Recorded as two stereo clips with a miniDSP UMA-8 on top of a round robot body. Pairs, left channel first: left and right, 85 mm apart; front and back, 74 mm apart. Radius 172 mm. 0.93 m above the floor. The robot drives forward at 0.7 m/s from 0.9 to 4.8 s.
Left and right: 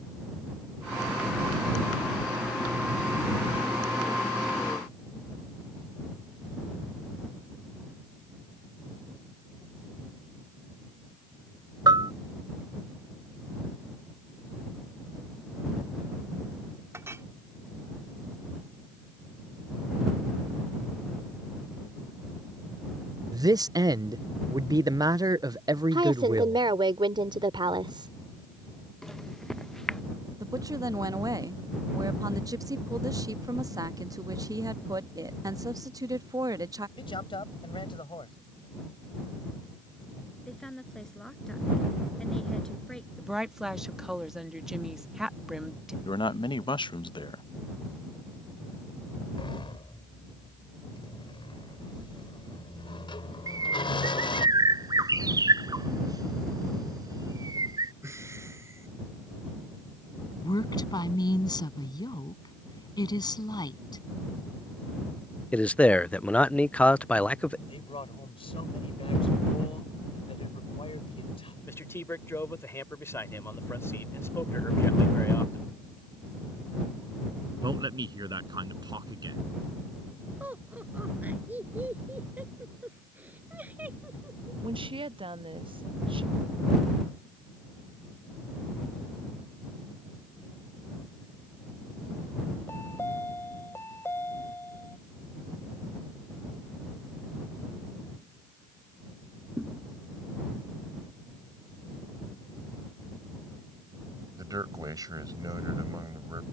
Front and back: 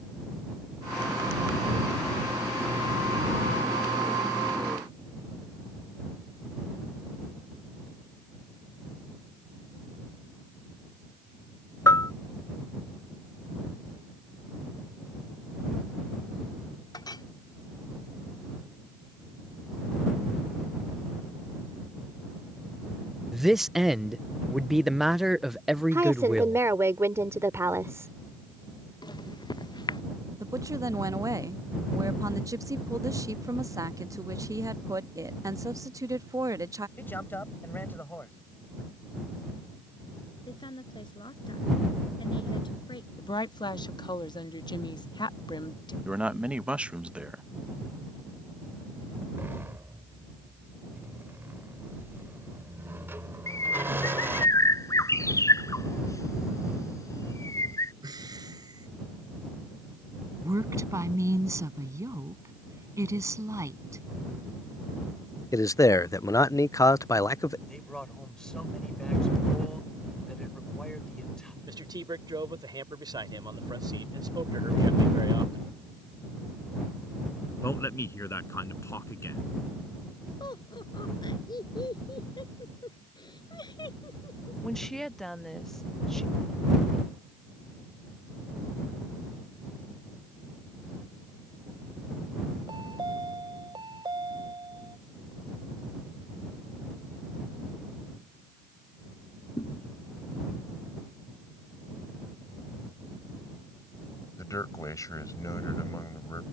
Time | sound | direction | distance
11.9 | a bell | 50° right | ?
16.9 | a clink | 30° right | ?
23.3 | a man speaking | 95° right | ?
25.9 | a woman speaking | 125° right | ?
29.0 | a microwave | 5° left | ?
30.4 | a woman speaking | 135° right | ?
37.0 | a man speaking | 65° left | ?
40.5 | a woman speaking | 5° left | ?
43.2 | a woman speaking | 5° right | ?
46.0 | a man speaking | 105° left | ?
49.4 | a sliding door | 120° left | ?
53.5 | a bird | 45° right | ?
58.0 | breathing | 150° right | ?
60.4 | a woman speaking | 130° left | ?
65.5 | a man speaking | 20° left | ?
67.7 | a man speaking | 80° left | ?
71.7 | a man speaking | 150° left | ?
77.6 | a man speaking | 50° right | ?
80.4 | laughter | 20° right | ?
84.6 | a woman speaking | 85° right | ?
92.7 | a chime | 155° left | ?
99.6 | a thud | 20° right | ?
104.4 | a man speaking | 45° right | ?